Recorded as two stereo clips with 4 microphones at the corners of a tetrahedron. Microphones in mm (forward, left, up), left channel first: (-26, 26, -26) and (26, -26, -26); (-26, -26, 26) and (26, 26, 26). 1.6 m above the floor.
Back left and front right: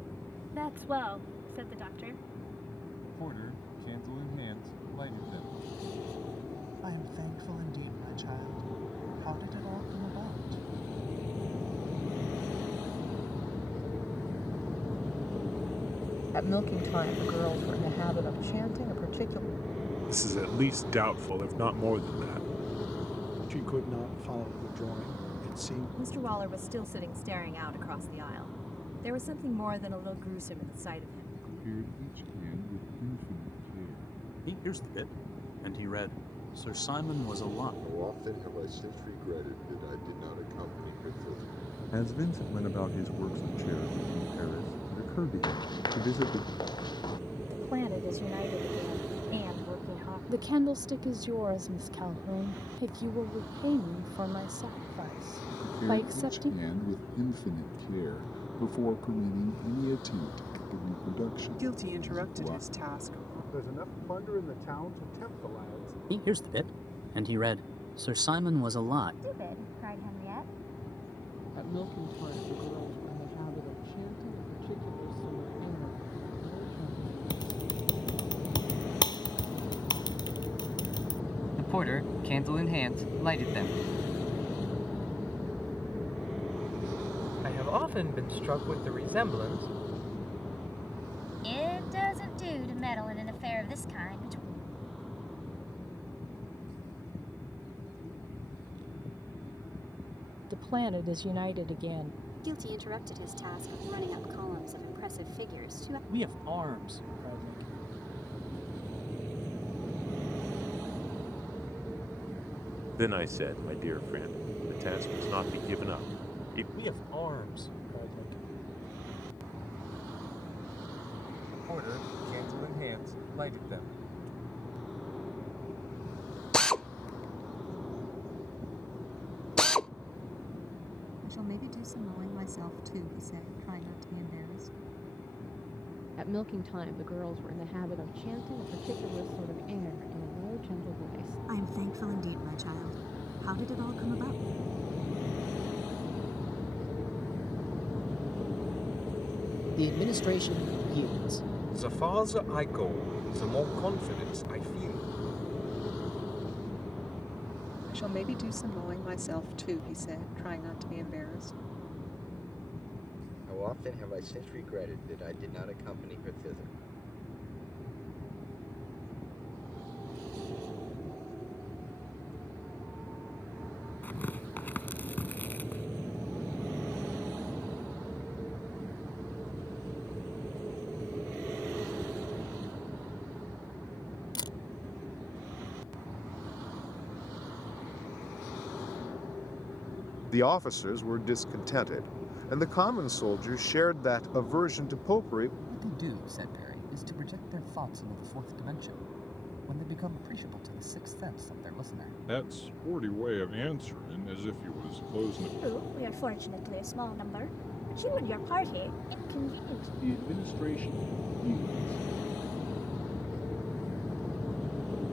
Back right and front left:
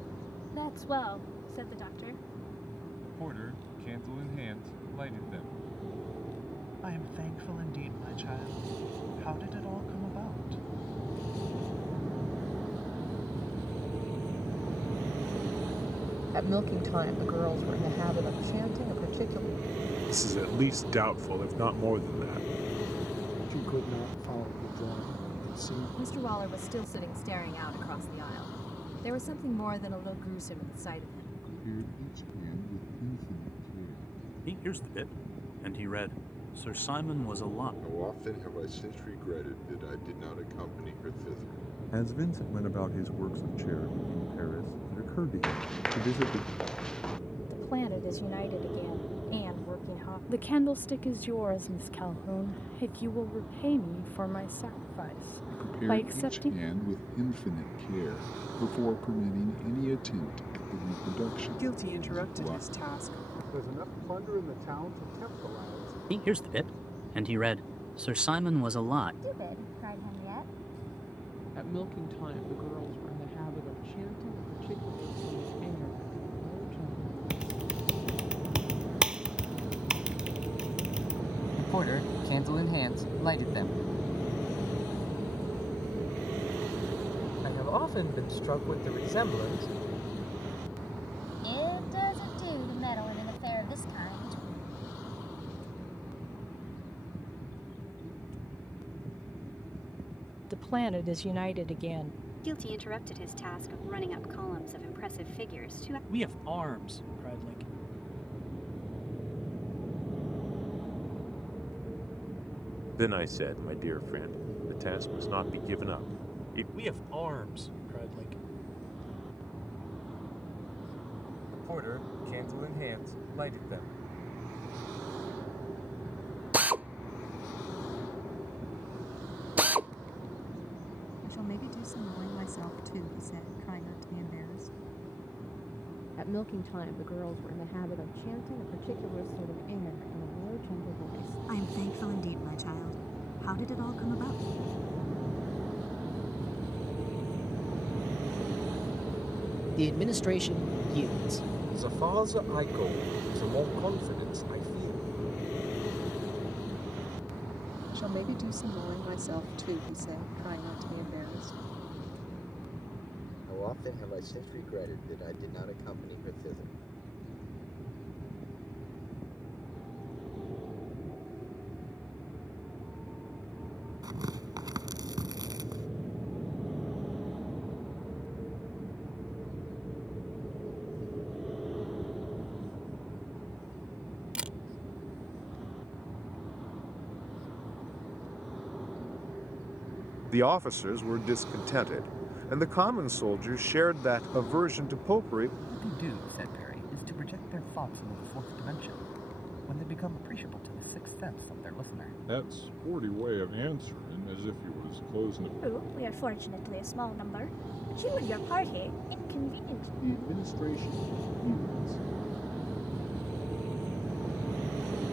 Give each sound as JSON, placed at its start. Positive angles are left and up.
{"t": 0.5, "sound": "a woman speaking", "azimuth_deg": -105}
{"t": 3.0, "sound": "a man speaking", "azimuth_deg": 125}
{"t": 6.8, "sound": "a woman speaking", "azimuth_deg": -25}
{"t": 16.3, "sound": "a woman speaking", "azimuth_deg": 85}
{"t": 20.1, "sound": "a man speaking", "azimuth_deg": 5}
{"t": 23.5, "sound": "a man speaking", "azimuth_deg": -130}
{"t": 26.0, "sound": "a woman speaking", "azimuth_deg": -95}
{"t": 31.4, "sound": "a man speaking", "azimuth_deg": -110}
{"t": 34.5, "sound": "a man speaking", "azimuth_deg": 165}
{"t": 37.8, "sound": "a man speaking", "azimuth_deg": -50}
{"t": 41.9, "sound": "a man speaking", "azimuth_deg": 180}
{"t": 45.4, "sound": "running footsteps", "azimuth_deg": 145}
{"t": 47.5, "sound": "a woman speaking", "azimuth_deg": -95}
{"t": 50.3, "sound": "a woman speaking", "azimuth_deg": -70}
{"t": 55.5, "sound": "a man speaking", "azimuth_deg": 150}
{"t": 61.6, "sound": "a woman speaking", "azimuth_deg": -90}
{"t": 63.5, "sound": "a man speaking", "azimuth_deg": 85}
{"t": 66.1, "sound": "a man speaking", "azimuth_deg": -30}
{"t": 69.2, "sound": "a woman speaking", "azimuth_deg": 5}
{"t": 71.5, "sound": "a woman speaking", "azimuth_deg": 150}
{"t": 77.3, "sound": "typing on a keyboard", "azimuth_deg": 125}
{"t": 81.6, "sound": "a man speaking", "azimuth_deg": -150}
{"t": 87.4, "sound": "a man speaking", "azimuth_deg": -115}
{"t": 91.4, "sound": "a woman speaking", "azimuth_deg": -135}
{"t": 100.5, "sound": "a woman speaking", "azimuth_deg": -40}
{"t": 102.4, "sound": "a woman speaking", "azimuth_deg": -60}
{"t": 106.1, "sound": "a man speaking", "azimuth_deg": -50}
{"t": 113.0, "sound": "a man speaking", "azimuth_deg": 5}
{"t": 116.7, "sound": "a man speaking", "azimuth_deg": 135}
{"t": 121.5, "sound": "a man speaking", "azimuth_deg": -5}
{"t": 126.5, "sound": "a drill", "azimuth_deg": 70}
{"t": 131.2, "sound": "a woman speaking", "azimuth_deg": -85}
{"t": 136.2, "sound": "a woman speaking", "azimuth_deg": -115}
{"t": 141.5, "sound": "a woman speaking", "azimuth_deg": -85}
{"t": 149.8, "sound": "a man speaking", "azimuth_deg": 140}
{"t": 151.7, "sound": "a man speaking", "azimuth_deg": 50}
{"t": 157.9, "sound": "a woman speaking", "azimuth_deg": 50}
{"t": 163.5, "sound": "a man speaking", "azimuth_deg": -125}
{"t": 174.0, "sound": "tearing paper", "azimuth_deg": 70}
{"t": 184.3, "sound": "a camera shutter", "azimuth_deg": 120}
{"t": 190.3, "sound": "a man speaking", "azimuth_deg": 95}
{"t": 195.6, "sound": "a man speaking", "azimuth_deg": -70}
{"t": 202.3, "sound": "a man speaking", "azimuth_deg": 45}
{"t": 205.6, "sound": "a woman speaking", "azimuth_deg": 175}
{"t": 210.0, "sound": "a man speaking", "azimuth_deg": -160}